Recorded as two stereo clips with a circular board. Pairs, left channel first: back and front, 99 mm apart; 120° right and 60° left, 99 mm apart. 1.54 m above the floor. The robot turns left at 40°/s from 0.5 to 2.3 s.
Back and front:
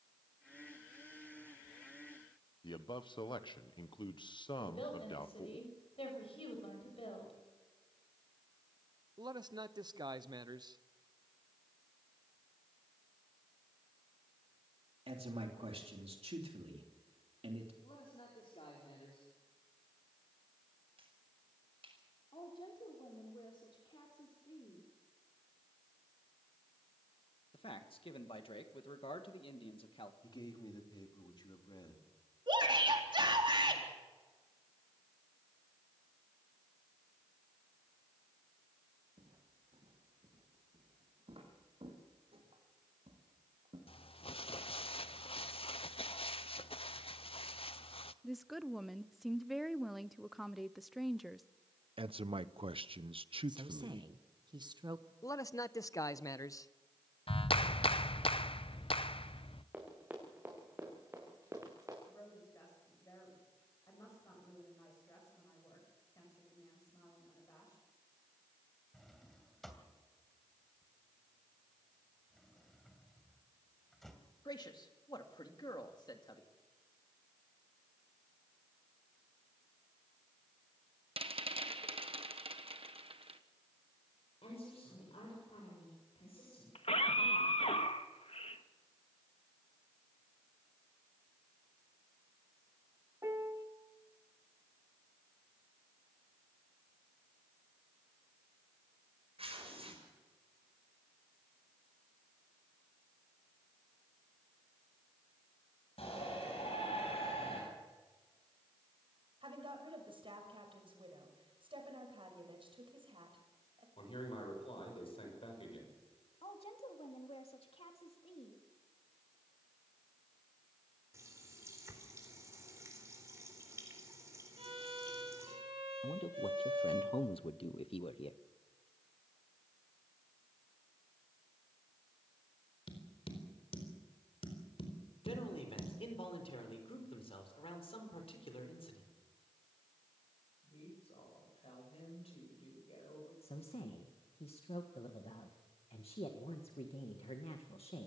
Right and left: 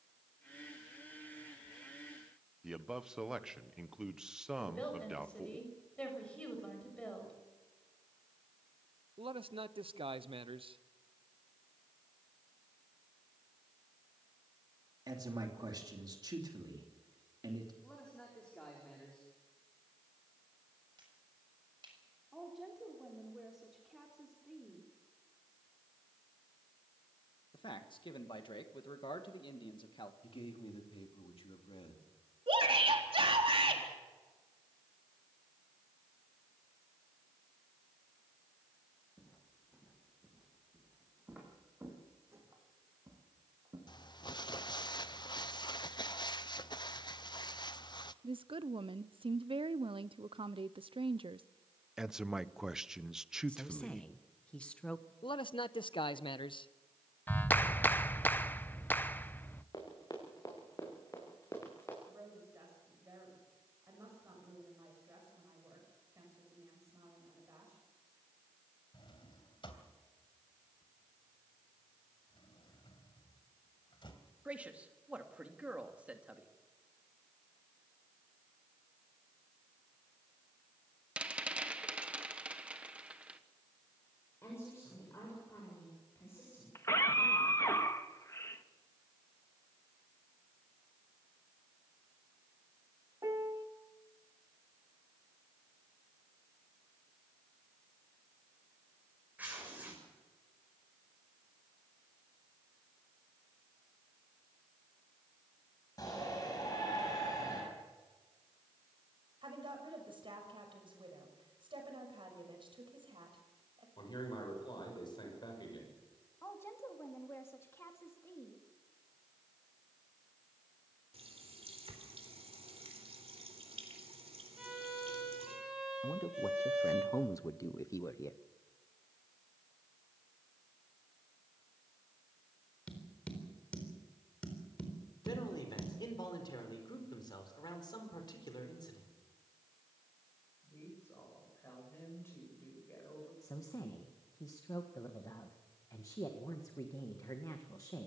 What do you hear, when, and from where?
2.6 s a man speaking: 145° left, 1.0 m
4.6 s a woman speaking: 160° left, 6 m
9.2 s a man speaking: 40° left, 0.8 m
15.1 s a man speaking: 15° left, 3 m
17.8 s a man speaking: 160° left, 5 m
21.0 s a finger snap: 20° left, 6.5 m
22.3 s a woman speaking: 145° left, 3.5 m
27.5 s a man speaking: 155° right, 1.8 m
30.2 s a man speaking: 140° right, 3 m
32.5 s a shout: 35° left, 4 m
39.2 s footsteps: 45° right, 5.5 m; by 43.8 s 15° left, 6 m
43.9 s crumpling: 160° right, 0.6 m
48.2 s a woman speaking: 90° left, 0.5 m
52.0 s a man speaking: 25° right, 0.7 m
53.5 s a woman speaking: 40° right, 1.0 m
55.2 s a man speaking: 135° right, 0.7 m
57.3 s a clap: 170° left, 0.7 m
59.7 s running footsteps: 75° right, 5 m; by 62.0 s 60° right, 5.5 m
62.1 s a woman speaking: 120° left, 6.5 m
68.9 s a drawer: 95° right, 2.5 m
74.5 s a man speaking: 135° left, 2 m
81.2 s a rattle: 20° right, 1.3 m
84.4 s a woman speaking: 175° left, 7.5 m
86.8 s a scream: straight behind, 1.8 m
93.2 s a piano: 35° left, 1.3 m
99.4 s tearing paper: 15° right, 7 m
106.0 s a shout: 170° right, 8 m
109.4 s a woman speaking: 25° left, 6 m
114.0 s a man speaking: 160° right, 7 m
116.4 s a woman speaking: 175° left, 3 m
121.1 s a running tap: 60° left, 4 m
124.6 s a violin: 20° right, 4.5 m
126.0 s a man speaking: 175° right, 0.9 m
132.9 s tapping: 165° left, 4 m
135.2 s a man speaking: 165° right, 4.5 m
140.6 s a woman speaking: 175° left, 8.5 m
143.4 s a woman speaking: 175° right, 1.7 m